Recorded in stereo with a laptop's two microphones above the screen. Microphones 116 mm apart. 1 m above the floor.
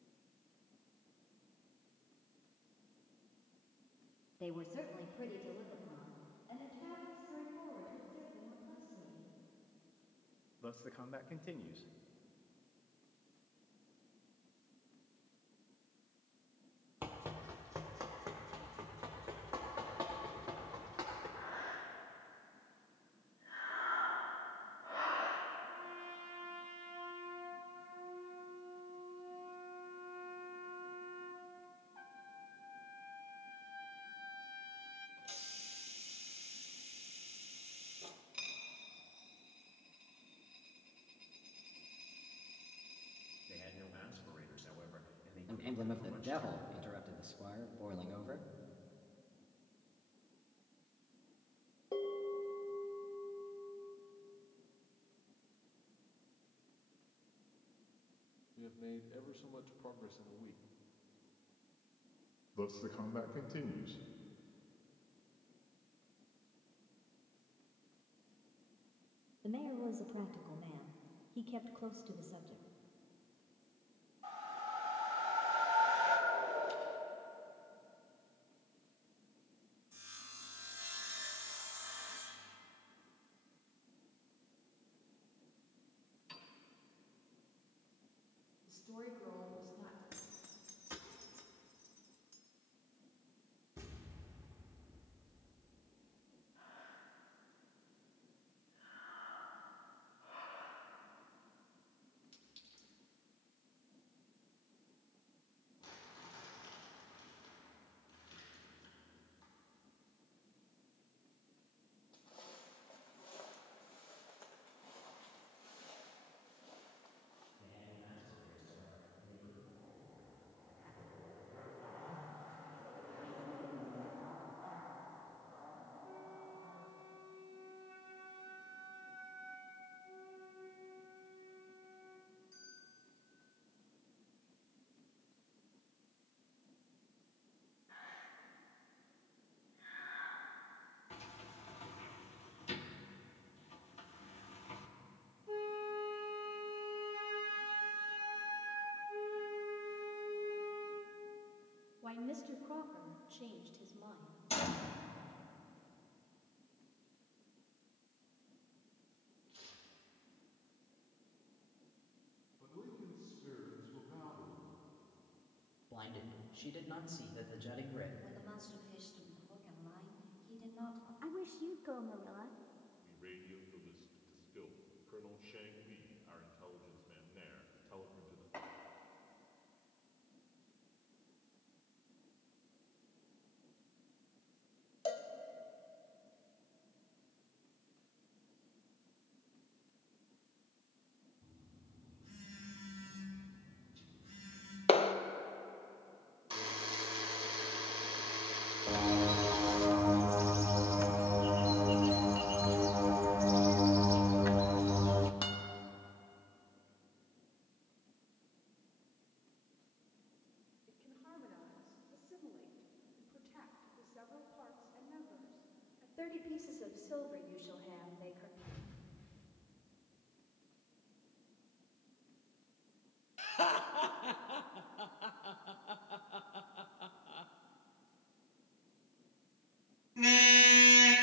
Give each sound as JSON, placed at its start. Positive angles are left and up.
{"t": 4.4, "sound": "a woman speaking", "side_deg": 10, "distance_m": 0.8}
{"t": 10.6, "sound": "a man speaking", "side_deg": 10, "distance_m": 0.7}
{"t": 17.0, "sound": "running footsteps", "side_deg": -20, "distance_m": 1.2}
{"t": 21.4, "sound": "breathing", "side_deg": 35, "distance_m": 5.0}
{"t": 25.6, "sound": "a trumpet", "side_deg": -80, "distance_m": 3.0}
{"t": 31.9, "sound": "a trumpet", "side_deg": -40, "distance_m": 1.1}
{"t": 35.2, "sound": "a hiss", "side_deg": -65, "distance_m": 0.8}
{"t": 38.3, "sound": "a dropped coin", "side_deg": -10, "distance_m": 1.7}
{"t": 43.5, "sound": "a man speaking", "side_deg": 20, "distance_m": 1.4}
{"t": 45.5, "sound": "a man speaking", "side_deg": -10, "distance_m": 1.3}
{"t": 51.9, "sound": "a bell", "side_deg": 35, "distance_m": 1.5}
{"t": 58.6, "sound": "a man speaking", "side_deg": 50, "distance_m": 0.9}
{"t": 62.5, "sound": "a man speaking", "side_deg": 40, "distance_m": 0.7}
{"t": 69.4, "sound": "a woman speaking", "side_deg": -55, "distance_m": 0.9}
{"t": 74.2, "sound": "a whoosh", "side_deg": -70, "distance_m": 1.8}
{"t": 79.9, "sound": "sawing", "side_deg": -25, "distance_m": 1.4}
{"t": 86.3, "sound": "a piano", "side_deg": 5, "distance_m": 2.5}
{"t": 88.7, "sound": "a woman speaking", "side_deg": 40, "distance_m": 5.5}
{"t": 90.1, "sound": "keys jangling", "side_deg": -20, "distance_m": 1.5}
{"t": 93.8, "sound": "an explosion", "side_deg": -25, "distance_m": 1.2}
{"t": 96.5, "sound": "breathing", "side_deg": 75, "distance_m": 3.0}
{"t": 102.3, "sound": "a clink", "side_deg": -75, "distance_m": 3.0}
{"t": 105.8, "sound": "crumpling", "side_deg": 40, "distance_m": 6.0}
{"t": 112.1, "sound": "footsteps", "side_deg": 45, "distance_m": 1.6}
{"t": 117.6, "sound": "a man speaking", "side_deg": 55, "distance_m": 5.0}
{"t": 119.6, "sound": "a zipper", "side_deg": 15, "distance_m": 5.5}
{"t": 126.0, "sound": "a flute", "side_deg": -70, "distance_m": 1.8}
{"t": 132.5, "sound": "a bell", "side_deg": 40, "distance_m": 4.0}
{"t": 137.9, "sound": "breathing", "side_deg": 40, "distance_m": 2.0}
{"t": 141.1, "sound": "a sliding door", "side_deg": 70, "distance_m": 0.9}
{"t": 145.5, "sound": "a flute", "side_deg": -45, "distance_m": 1.3}
{"t": 152.0, "sound": "a woman speaking", "side_deg": -75, "distance_m": 1.5}
{"t": 154.5, "sound": "a gunshot", "side_deg": 60, "distance_m": 1.0}
{"t": 159.5, "sound": "tearing paper", "side_deg": -65, "distance_m": 3.5}
{"t": 162.6, "sound": "a man speaking", "side_deg": 30, "distance_m": 4.0}
{"t": 165.9, "sound": "a man speaking", "side_deg": 45, "distance_m": 1.9}
{"t": 168.2, "sound": "a woman speaking", "side_deg": 10, "distance_m": 2.5}
{"t": 171.2, "sound": "a woman speaking", "side_deg": -20, "distance_m": 0.7}
{"t": 173.0, "sound": "a man speaking", "side_deg": -10, "distance_m": 1.4}
{"t": 178.5, "sound": "chopping", "side_deg": 15, "distance_m": 5.5}
{"t": 185.1, "sound": "a cowbell", "side_deg": 50, "distance_m": 1.1}
{"t": 191.4, "sound": "a phone buzzing", "side_deg": -75, "distance_m": 3.5}
{"t": 194.9, "sound": "a clap", "side_deg": 60, "distance_m": 0.6}
{"t": 196.5, "sound": "a buzzer", "side_deg": -50, "distance_m": 1.4}
{"t": 198.9, "sound": "a bird", "side_deg": -25, "distance_m": 0.6}
{"t": 205.4, "sound": "a guitar", "side_deg": 50, "distance_m": 1.0}
{"t": 210.9, "sound": "a woman speaking", "side_deg": -5, "distance_m": 1.5}
{"t": 216.2, "sound": "a woman speaking", "side_deg": 25, "distance_m": 2.0}
{"t": 218.6, "sound": "a thud", "side_deg": 15, "distance_m": 1.0}
{"t": 223.4, "sound": "laughter", "side_deg": 75, "distance_m": 0.6}
{"t": 230.2, "sound": "a car horn", "side_deg": -30, "distance_m": 3.5}